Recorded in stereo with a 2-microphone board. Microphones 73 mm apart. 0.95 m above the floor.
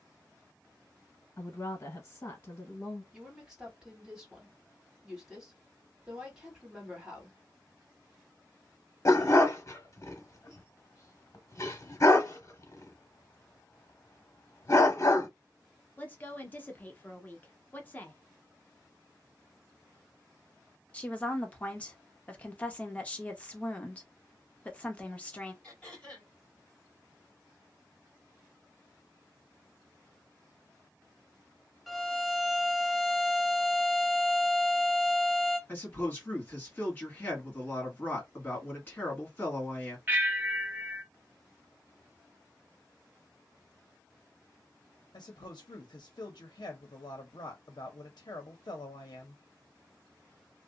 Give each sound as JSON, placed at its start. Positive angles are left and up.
{"t": 1.4, "sound": "a woman speaking", "side_deg": 35, "distance_m": 1.0}
{"t": 3.1, "sound": "a woman speaking", "side_deg": -5, "distance_m": 1.8}
{"t": 9.1, "sound": "a dog barking", "side_deg": 45, "distance_m": 0.9}
{"t": 16.0, "sound": "a woman speaking", "side_deg": 25, "distance_m": 0.7}
{"t": 20.9, "sound": "a woman speaking", "side_deg": 20, "distance_m": 0.8}
{"t": 25.6, "sound": "throat clearing", "side_deg": 15, "distance_m": 1.6}
{"t": 31.9, "sound": "a violin", "side_deg": 0, "distance_m": 0.5}
{"t": 35.7, "sound": "a man speaking", "side_deg": 25, "distance_m": 1.6}
{"t": 40.1, "sound": "a bell", "side_deg": -25, "distance_m": 0.9}
{"t": 45.1, "sound": "a man speaking", "side_deg": 65, "distance_m": 0.6}